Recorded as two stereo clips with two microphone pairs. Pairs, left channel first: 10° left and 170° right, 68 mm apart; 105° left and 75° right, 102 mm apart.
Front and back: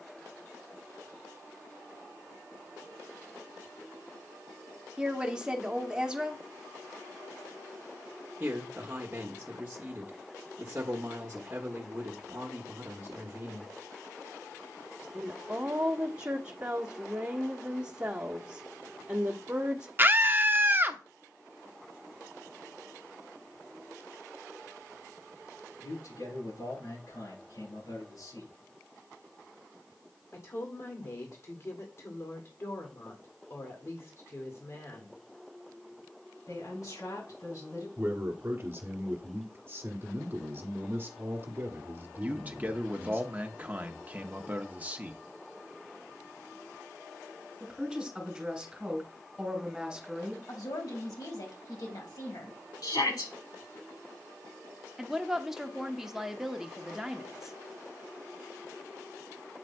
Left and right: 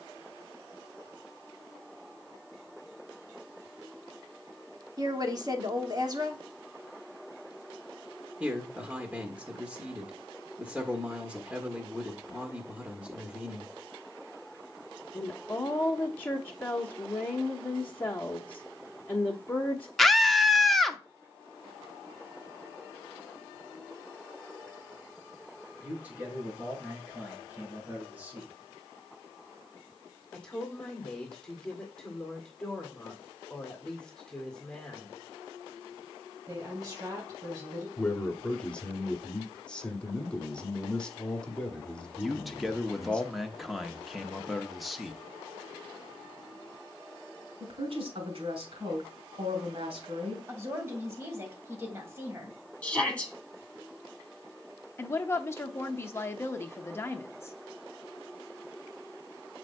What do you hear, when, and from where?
5.0 s a woman speaking: 95° right, 1.1 m
8.4 s a man speaking: 140° right, 1.1 m
15.1 s a woman speaking: 145° left, 1.1 m
20.0 s a scream: 175° right, 0.7 m
25.8 s a man speaking: 5° right, 5.5 m
30.3 s a woman speaking: 25° left, 1.8 m
36.5 s a woman speaking: 20° right, 4.5 m
38.0 s a man speaking: 175° left, 1.6 m
42.2 s a man speaking: 175° right, 0.6 m
47.6 s a woman speaking: 90° right, 3 m
50.5 s a woman speaking: 15° right, 2.5 m
52.8 s a shout: 25° left, 5 m
55.0 s a woman speaking: 110° left, 0.8 m